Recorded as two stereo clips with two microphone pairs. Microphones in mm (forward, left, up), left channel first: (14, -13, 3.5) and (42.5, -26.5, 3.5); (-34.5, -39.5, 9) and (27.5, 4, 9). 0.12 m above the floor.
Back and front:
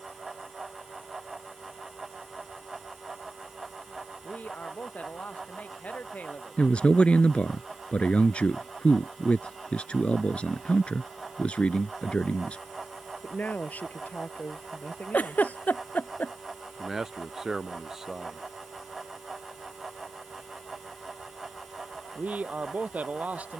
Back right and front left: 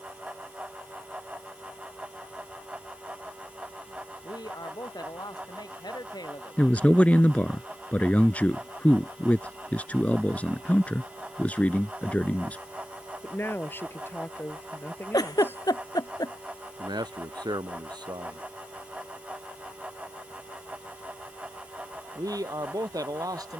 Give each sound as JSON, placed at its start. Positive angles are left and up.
{"t": 4.2, "sound": "a man speaking", "azimuth_deg": -170}
{"t": 6.6, "sound": "a man speaking", "azimuth_deg": 160}
{"t": 13.2, "sound": "a woman speaking", "azimuth_deg": 160}
{"t": 15.1, "sound": "a giggle", "azimuth_deg": -175}
{"t": 16.8, "sound": "a man speaking", "azimuth_deg": 50}
{"t": 22.1, "sound": "a man speaking", "azimuth_deg": 5}